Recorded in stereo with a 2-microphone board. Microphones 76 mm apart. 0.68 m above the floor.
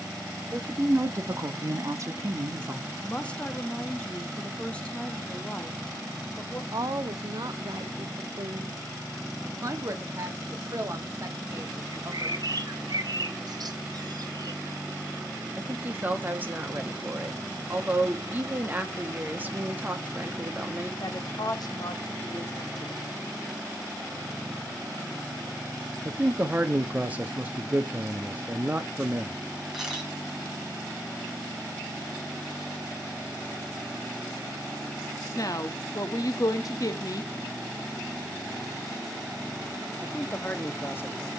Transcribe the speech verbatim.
There could be no difficulty in ascertaining exactly. Must I remind you for the first time in your life that what all was not right with the thing? My grip attached to the trill on the second page of the upper. I think he felt I was not ready for it. Although, even after years, when we talked frankly about me, that it ought not to be attempted. I think the hardening process must be good for animals, and not for men. Now, what were you going to give me? I think the hardening process must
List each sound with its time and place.
0.5 s a woman speaking: 30° right (ahead or behind), 1.6 m; by 2.9 s 25° right (ahead or behind), 1.7 m
3.0 s a woman speaking: 15° left (ahead or behind), 1.2 m
6.7 s a woman speaking: 55° right (ahead or behind), 0.8 m
9.6 s a woman speaking: 40° right (ahead or behind), 1.3 m
11.9 s a bird: 65° right (ahead or behind), 0.9 m
15.6 s a woman speaking: 25° right (ahead or behind), 1.2 m
21.0 s a woman speaking: 60° left (ahead or behind), 1.9 m
26.1 s a man speaking: 20° right (ahead or behind), 0.7 m
29.7 s a camera shutter: 10° right (ahead or behind), 5 m
35.4 s a woman speaking: 50° left (ahead or behind), 1.0 m
40.0 s a man speaking: 30° left (ahead or behind), 0.8 m